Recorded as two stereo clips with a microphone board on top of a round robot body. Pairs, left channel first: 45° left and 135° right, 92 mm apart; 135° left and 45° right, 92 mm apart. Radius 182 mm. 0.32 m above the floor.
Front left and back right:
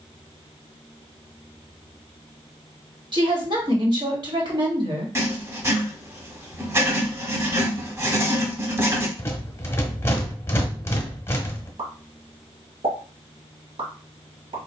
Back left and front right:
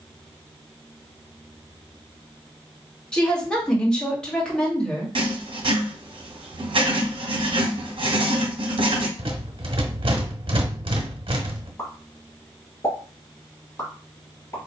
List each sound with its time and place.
3.1 s a woman speaking: 145° right, 2 m
5.2 s writing: 75° right, 1.1 m
9.2 s a rattle: 20° right, 0.9 m
11.8 s a pop: 165° right, 1.3 m